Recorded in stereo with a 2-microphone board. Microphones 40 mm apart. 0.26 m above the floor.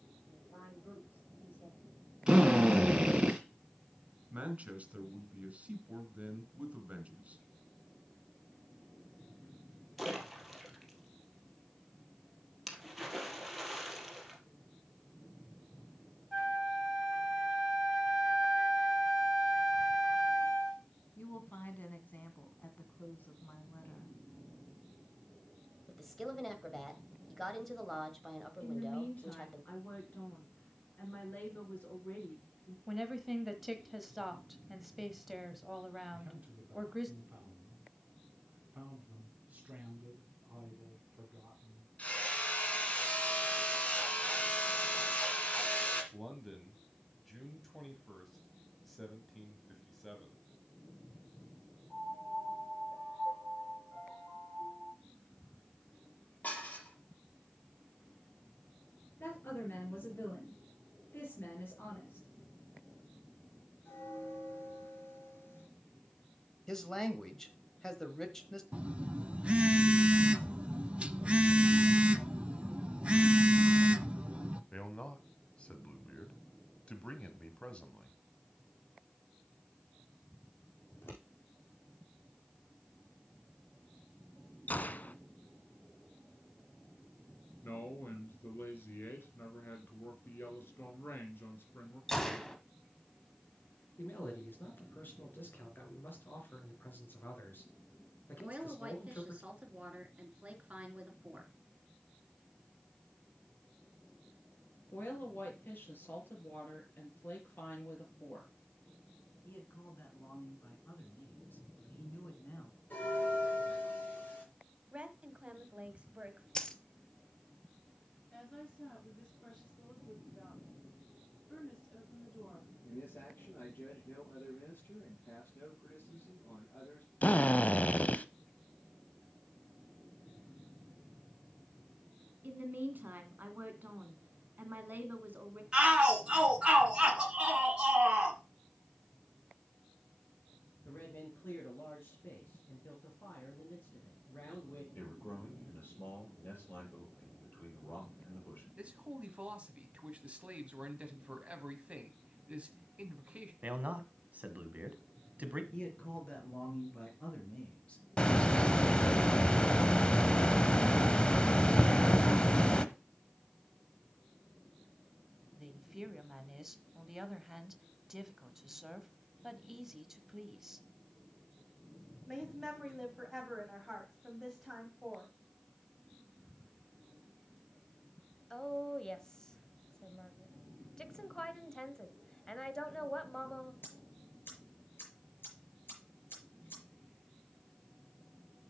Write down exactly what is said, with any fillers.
Manchester would be a seaport then with a vengeance. You will find an example at the close of my letter. With the skill of an acrobat, he got into the lodge by an upper In window, the meantime, which had been... I worked on, and my labor was already... When everything that ticked has stopped, and space stares all around, or gris... Found them, stranded, idle, forgotten. London, June twenty-first, seventeen fifty-seven. That other man was a villain. This man is honest. His language has the richness... They'll knock, said Bluebeard, to bring it me presently. No, and the Lazy Eight never had to work the Yellowstone Range on spring recording. Humility is not the personal discount that we must offer in the presence of others. Boil a whitefish in salted water and flake fine with a fork. Boil a whitefish in salted water and flake fine with a fork. He had called that longing by other names, but he knew it now. Bread and clam with legs for a... As I sat with this precious little gift about me, Ernest opened the door. In this action, I judge no other minister and pass no criticism on others. In the meantime, I worked on, and my labor was already... Ow! Ow! Ow! Ow! Ow! Ow! The red men cleared a large space and built a fire in the midst of it, round which... They were growing in a small, nest-like opening between the rock and the bushes. This holy philosophy to which the slaves were indebted for everything, this invocation... They'll not, said Bluebeard, to bring... He had called that longing by other names. The inferior man is, on the other hand, difficult to serve, but easy to please. May his memory live forever in our hearts from this time forth. Oh, yes, said Margaret. Dixon quite intended, and I don't know what Mamma...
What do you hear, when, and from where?
0.3 s a woman speaking: 65° left (ahead or behind), 6 m
2.3 s a drill: 25° right (ahead or behind), 3 m
4.3 s a man speaking: 35° right (ahead or behind), 2.5 m
10.0 s a splash: centre (ahead or behind), 2 m
16.3 s a flute: centre (ahead or behind), 1.9 m
21.2 s a woman speaking: 50° left (ahead or behind), 1.7 m
25.9 s a woman speaking: 5° left (ahead or behind), 1.6 m
28.6 s a woman speaking: 45° left (ahead or behind), 4 m
32.9 s a woman speaking: centre (ahead or behind), 1.2 m
36.1 s a man speaking: 45° right (ahead or behind), 3 m
42.0 s hammering: 40° left (ahead or behind), 2 m
46.1 s a man speaking: 5° left (ahead or behind), 1.5 m
51.9 s a piano: 70° left (ahead or behind), 5 m
56.4 s dishes clattering: 50° left (ahead or behind), 4.5 m
59.2 s a woman speaking: 65° left (ahead or behind), 4.5 m
63.9 s a bell: 75° left (ahead or behind), 2.5 m
66.7 s a man speaking: 15° left (ahead or behind), 1.3 m
68.7 s a phone buzzing: 35° right (ahead or behind), 0.6 m
74.7 s a man speaking: 30° left (ahead or behind), 1.3 m
80.9 s scissors: 85° left, 4.5 m
84.7 s a gunshot: 50° left (ahead or behind), 0.7 m
87.6 s a man speaking: 70° left (ahead or behind), 3 m
92.1 s a gunshot: 15° left (ahead or behind), 1.4 m
94.0 s a man speaking: 65° left (ahead or behind), 4 m
98.4 s a woman speaking: 35° right (ahead or behind), 3.5 m
104.9 s a woman speaking: 60° left (ahead or behind), 5 m
109.5 s a man speaking: 60° left (ahead or behind), 3 m
112.9 s a bell: 55° left (ahead or behind), 5.5 m
114.9 s a woman speaking: 35° right (ahead or behind), 1.6 m
116.5 s a dropped coin: 20° left (ahead or behind), 0.7 m
118.3 s a woman speaking: 25° left (ahead or behind), 3 m
122.8 s a man speaking: 65° left (ahead or behind), 5 m
127.2 s a drill: 45° left (ahead or behind), 0.6 m
132.4 s a woman speaking: 60° right (ahead or behind), 2 m
135.7 s a shout: 25° right (ahead or behind), 2 m
140.8 s a man speaking: 70° left (ahead or behind), 3.5 m
144.9 s a man speaking: 60° left (ahead or behind), 5.5 m
148.8 s a man speaking: 35° right (ahead or behind), 1.4 m
153.6 s a man speaking: 45° right (ahead or behind), 1.6 m
155.7 s a man speaking: 30° left (ahead or behind), 4 m
158.2 s a hiss: 30° left (ahead or behind), 0.8 m
165.6 s a woman speaking: 10° right (ahead or behind), 1.0 m
172.3 s a woman speaking: 5° right (ahead or behind), 1.9 m
178.5 s a woman speaking: 15° left (ahead or behind), 1.0 m
183.8 s ticking: 70° left (ahead or behind), 5.5 m